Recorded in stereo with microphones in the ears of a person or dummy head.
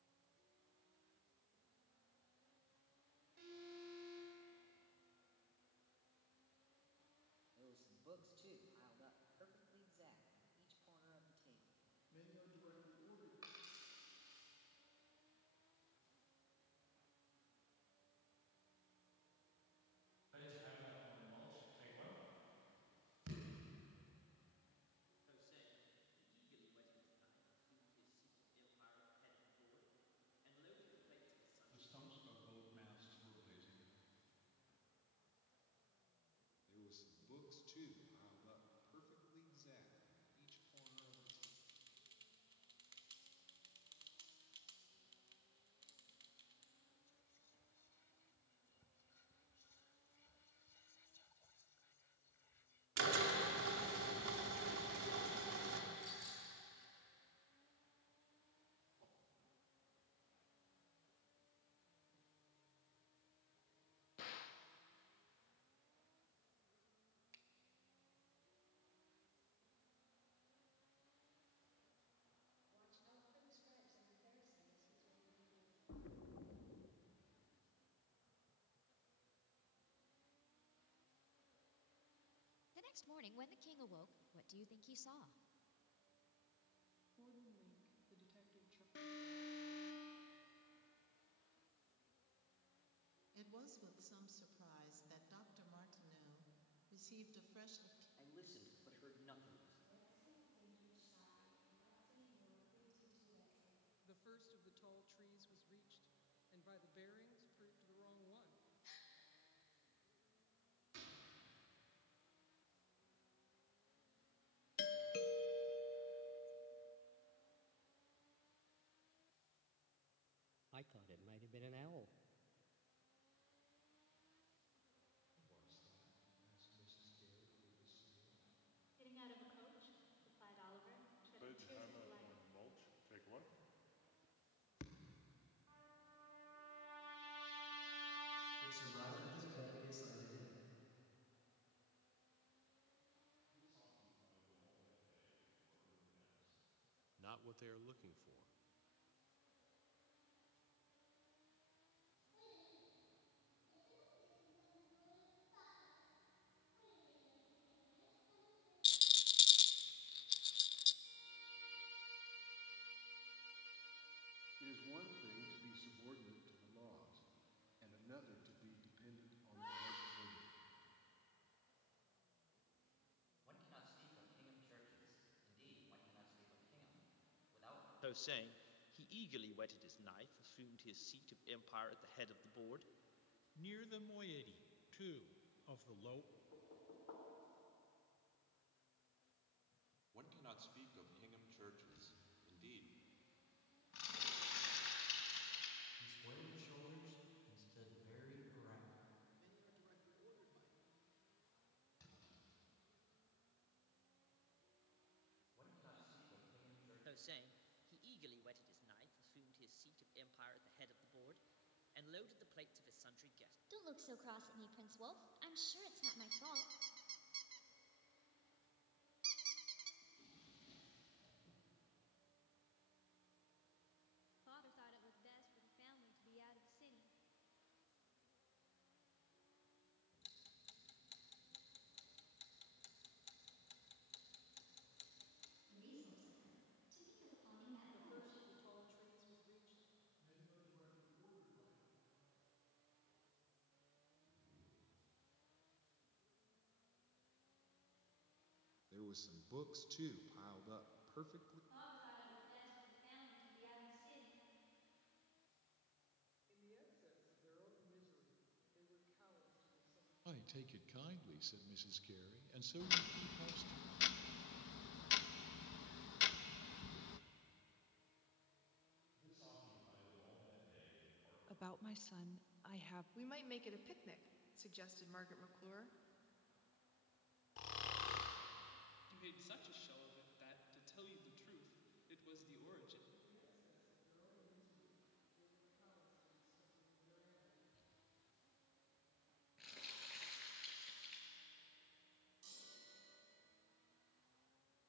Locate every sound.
3.4 s an alarm: 50° right (ahead or behind), 6.5 m
7.6 s a man speaking: 30° right (ahead or behind), 2 m
12.1 s a man speaking: 55° left (ahead or behind), 2.5 m
13.4 s a dropped coin: 20° right (ahead or behind), 3 m
20.3 s hammering: 90° right, 7 m
25.3 s a man speaking: 80° left, 3.5 m
31.7 s a man speaking: 5° right (ahead or behind), 7.5 m
36.7 s a man speaking: 50° left (ahead or behind), 2 m
40.5 s typing on a keyboard: 25° right (ahead or behind), 0.5 m
47.0 s whispering: 10° left (ahead or behind), 0.8 m
53.0 s a drill: 75° right (ahead or behind), 2.5 m
55.9 s a crack: 40° right (ahead or behind), 8.5 m
59.0 s a whoosh: 75° right (ahead or behind), 2.0 m
64.2 s a gunshot: 45° left (ahead or behind), 0.8 m
67.3 s a finger snap: 15° right (ahead or behind), 1.0 m
72.7 s a woman speaking: 45° right (ahead or behind), 6.5 m
75.9 s a splash: 75° left (ahead or behind), 1.2 m
82.8 s a woman speaking: 75° left (ahead or behind), 0.5 m
87.2 s a woman speaking: 5° right (ahead or behind), 1.9 m
89.0 s an alarm: 50° left (ahead or behind), 2 m
93.3 s a woman speaking: 75° right (ahead or behind), 1.9 m
98.2 s a man speaking: 10° left (ahead or behind), 2.5 m
99.8 s a woman speaking: 60° right (ahead or behind), 4.5 m
104.0 s a woman speaking: 55° left (ahead or behind), 1.3 m
108.8 s a gasp: 70° left (ahead or behind), 1.9 m
110.9 s a gunshot: 65° right (ahead or behind), 3 m
114.8 s a doorbell: 45° left (ahead or behind), 1.1 m
120.7 s a man speaking: 35° right (ahead or behind), 0.5 m
125.4 s a man speaking: 5° right (ahead or behind), 5.5 m
129.0 s a woman speaking: 10° left (ahead or behind), 4.5 m
131.4 s hammering: 40° left (ahead or behind), 1.3 m
135.7 s a trumpet: 30° right (ahead or behind), 7.5 m
138.6 s a man speaking: 60° left (ahead or behind), 8 m
143.5 s a man speaking: 20° right (ahead or behind), 7.5 m
147.2 s a man speaking: 75° right (ahead or behind), 0.6 m
152.3 s a child speaking: 60° left (ahead or behind), 7 m
158.8 s a rattle: 25° left (ahead or behind), 0.6 m
161.0 s a violin: 10° right (ahead or behind), 5.5 m
164.6 s a man speaking: 20° right (ahead or behind), 1.8 m
169.6 s a scream: 10° left (ahead or behind), 2.5 m
173.4 s a man speaking: 5° left (ahead or behind), 5.5 m
178.0 s a man speaking: 70° left (ahead or behind), 0.6 m
183.6 s a man speaking: 60° left (ahead or behind), 0.7 m
186.3 s knocking: 75° left (ahead or behind), 3.5 m
190.1 s a man speaking: 35° right (ahead or behind), 2 m
191.9 s crumpling: 75° left (ahead or behind), 5 m
196.0 s a man speaking: 75° left (ahead or behind), 4.5 m
199.4 s a man speaking: 60° right (ahead or behind), 3.5 m
202.0 s a clunk: 20° left (ahead or behind), 8 m
205.6 s a man speaking: 15° left (ahead or behind), 5.5 m
207.1 s a man speaking: 50° right (ahead or behind), 0.7 m
213.7 s a woman speaking: 25° right (ahead or behind), 1.2 m
216.0 s a squeak: 30° right (ahead or behind), 0.6 m
220.0 s a drawer: 30° left (ahead or behind), 6 m
224.5 s a woman speaking: 65° left (ahead or behind), 0.7 m
230.1 s ticking: 35° left (ahead or behind), 0.8 m
235.7 s a woman speaking: 70° right (ahead or behind), 8.5 m
237.9 s a woman speaking: 45° left (ahead or behind), 4.5 m
240.2 s a man speaking: 20° right (ahead or behind), 9.5 m
244.2 s a whoosh: 40° right (ahead or behind), 2.5 m
248.9 s a man speaking: 20° right (ahead or behind), 0.9 m
251.7 s a woman speaking: 80° right, 9.5 m
256.5 s a woman speaking: 10° right (ahead or behind), 4 m
260.2 s a man speaking: 45° right (ahead or behind), 1.0 m
262.8 s ticking: 65° left (ahead or behind), 0.6 m
269.1 s a man speaking: centre (ahead or behind), 8 m
271.5 s a woman speaking: 5° left (ahead or behind), 0.6 m
273.1 s a woman speaking: 10° left (ahead or behind), 1.3 m
277.6 s snoring: 45° left (ahead or behind), 1.3 m
279.1 s a woman speaking: 60° left (ahead or behind), 2.5 m
283.1 s a woman speaking: 40° left (ahead or behind), 9.5 m
287.7 s crumpling: centre (ahead or behind), 6 m
292.4 s a chime: 80° right, 6 m